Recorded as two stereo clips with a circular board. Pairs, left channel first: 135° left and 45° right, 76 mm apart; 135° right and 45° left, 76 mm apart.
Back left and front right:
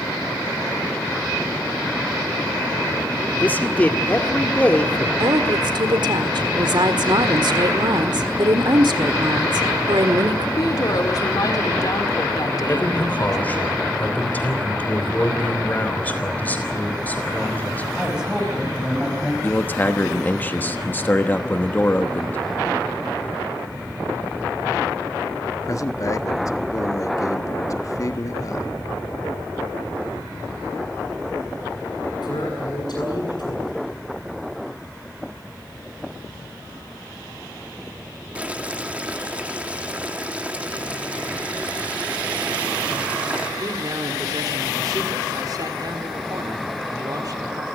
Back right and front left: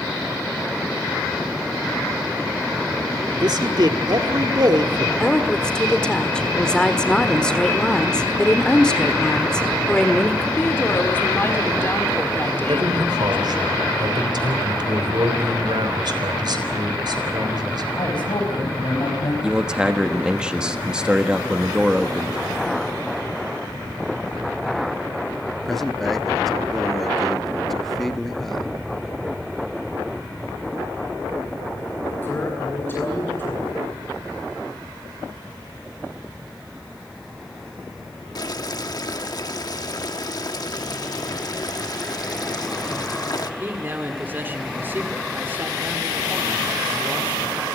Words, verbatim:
This he did every day. Eloquence to the touch resides not in straight lines, but in unstraight lines, or in many. Theodora was reminded of Downport that day. Everyone calls them have been taken to a whirling round by disagreements and conflicts. I was hoping. He looked haggard and anxious and started up when the door opened. Present back to the corner again to fatally high.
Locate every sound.
3.3 s a man speaking: 65° left, 1.6 m
5.2 s a woman speaking: 55° right, 1.6 m
10.6 s a woman speaking: 165° left, 2 m
12.7 s a man speaking: 65° left, 3 m
17.9 s a man speaking: 125° right, 4.5 m
19.4 s a man speaking: 110° left, 1.1 m
25.6 s a man speaking: 140° left, 1.0 m
32.2 s a man speaking: 165° left, 9 m
38.4 s boiling: 115° right, 1.3 m
43.6 s a man speaking: 15° right, 2 m